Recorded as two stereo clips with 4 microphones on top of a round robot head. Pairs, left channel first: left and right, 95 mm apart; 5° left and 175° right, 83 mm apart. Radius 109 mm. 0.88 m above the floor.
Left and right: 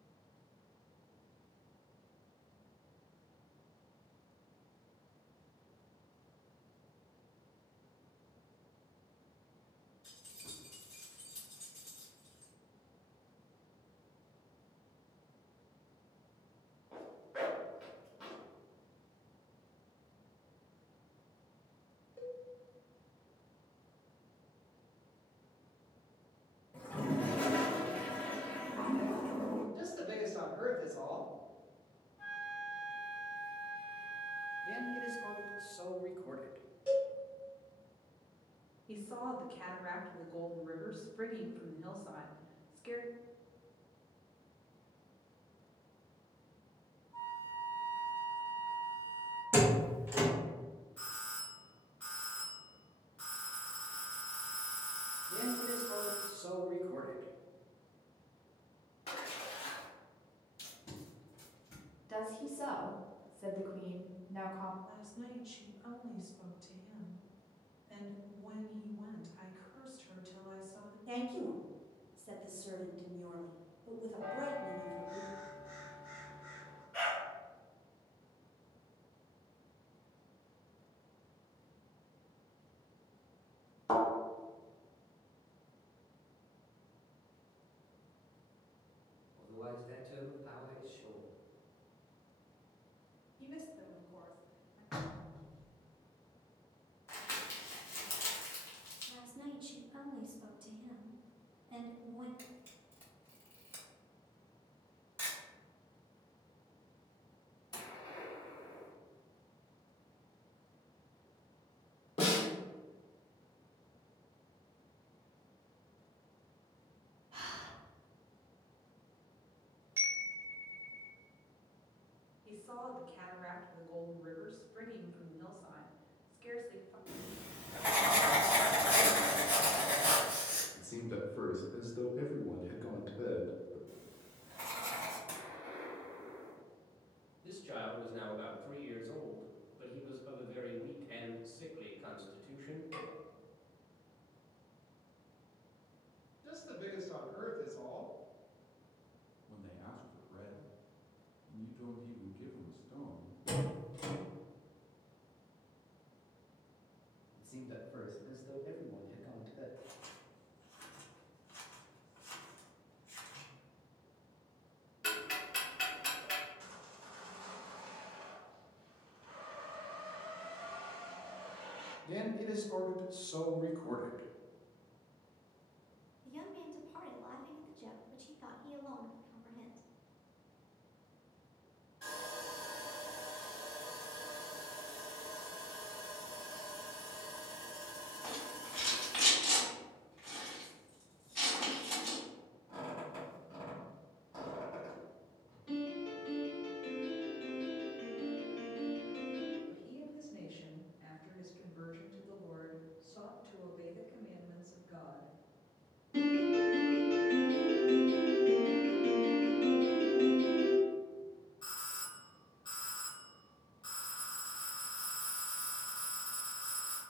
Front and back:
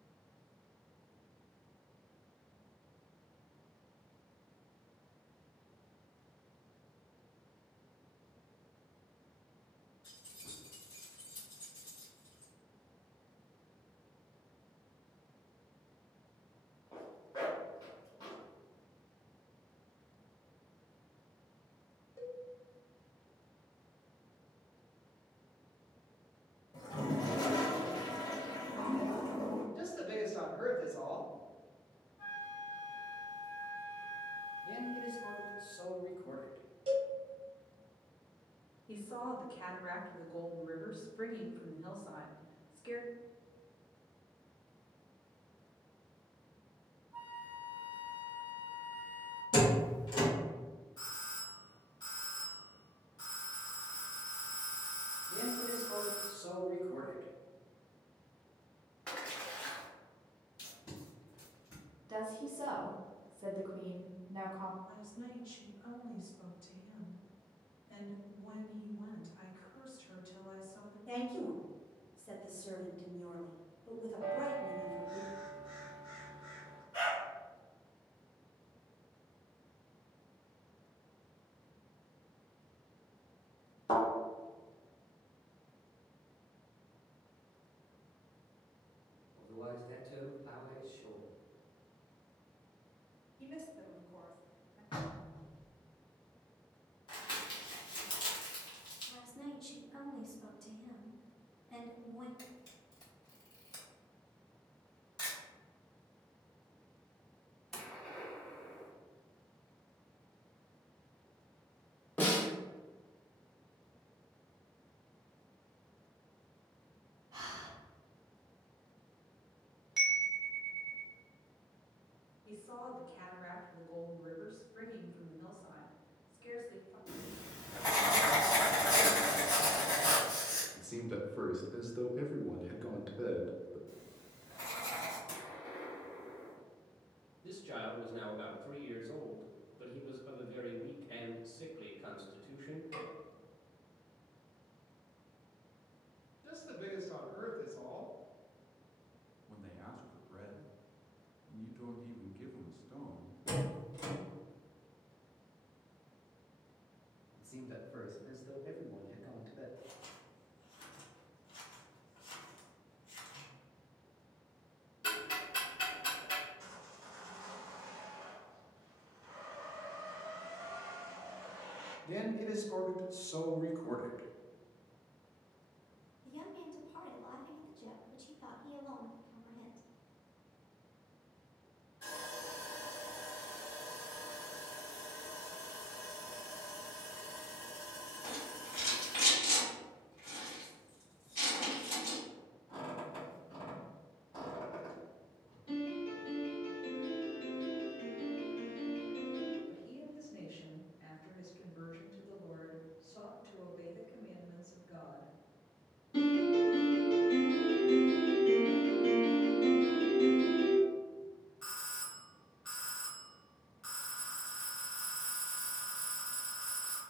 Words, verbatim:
On earth is all. And it is ordered, so recorded. He saw the cataract of the Golden River springing from the hillside, scared. And it is ordered, so recorded. Does he so? Said the queen, now calm. Last night she only spoke to him, and when he went, I cursed her till I saw him. Thank you, said the servant demurely, but with a brightening of her Otherwise, that too, I was sure. He missed them, of course. Last night she only spoke to him, and when... He saw the cataract of the Golden River springing from the hillside, scarcely far. It seemed at first as though everyone had gone to bed. This child was now about three years old, but he was of a very weak and sickly constitution. Just the biggest on earth is all. When they asked for bread, you don't even give him a stone. It seemed at first as though everyone had gone to bed. Then it is ordered, so recorded. The young man departed, laughing at the joke which he thought he alone could comprehend. Sought to obey the commandments of God.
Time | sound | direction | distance
10.0 | keys jangling | 5° left | 1.3 m
16.9 | a zipper | 5° right | 0.6 m
22.2 | a cowbell | 35° left | 0.7 m
26.7 | a toilet flushing | 20° left | 0.7 m
29.8 | a woman speaking | 60° right | 1.1 m
32.2 | a flute | 5° right | 1.8 m
34.6 | a man speaking | 5° left | 0.7 m
36.9 | a cowbell | 165° right | 0.6 m
38.9 | a woman speaking | 10° left | 1.1 m
47.1 | a flute | 125° left | 0.6 m
49.5 | a door slam | 20° right | 0.8 m
51.0 | a doorbell | 15° left | 1.7 m
55.3 | a man speaking | 50° right | 1.0 m
59.1 | a splash | 80° left | 0.6 m
60.6 | tape being pulled | 35° left | 1.0 m
62.1 | a woman speaking | 175° right | 0.8 m
64.8 | a woman speaking | straight ahead | 1.8 m
71.1 | a woman speaking | 65° right | 1.0 m
74.2 | a bell | 135° right | 0.7 m
76.9 | a dog barking | 10° left | 1.1 m
83.9 | a thud | 10° left | 1.4 m
89.3 | a man speaking | 10° right | 1.6 m
93.4 | a woman speaking | 75° left | 1.0 m
94.9 | knocking | 5° left | 1.2 m
97.1 | crumpling | 25° left | 0.8 m
99.1 | a woman speaking | 80° right | 1.1 m
102.4 | a camera shutter | 25° right | 1.7 m
107.7 | a gunshot | 90° left | 1.1 m
112.2 | a snare drum | 75° left | 1.1 m
117.3 | breathing | 125° right | 0.5 m
120.0 | a chime | 95° right | 1.0 m
122.5 | a woman speaking | 10° left | 1.5 m
127.1 | writing | 20° right | 1.4 m
130.7 | a man speaking | 105° left | 0.7 m
133.9 | writing | 35° right | 1.6 m
135.3 | a gunshot | 15° right | 1.1 m
137.4 | a man speaking | 15° right | 1.5 m
142.9 | a snare drum | 115° right | 0.7 m
146.4 | a woman speaking | 50° left | 0.9 m
149.5 | a man speaking | 95° left | 0.8 m
153.5 | a door slam | 45° left | 0.9 m
157.4 | a man speaking | 55° left | 0.9 m
159.8 | scissors | 25° left | 0.6 m
165.0 | ticking | 5° left | 1.3 m
166.6 | sawing | 120° right | 0.5 m
172.1 | a man speaking | 55° left | 0.7 m
176.2 | a woman speaking | 15° left | 0.9 m
182.0 | sawing | 10° left | 1.3 m
188.2 | a rattle | 5° left | 1.9 m
192.7 | a squeak | 40° right | 1.1 m
195.7 | a piano | straight ahead | 1.7 m
199.7 | a woman speaking | 45° left | 1.0 m
206.1 | a piano | 30° right | 1.3 m
211.6 | a doorbell | 90° left | 1.0 m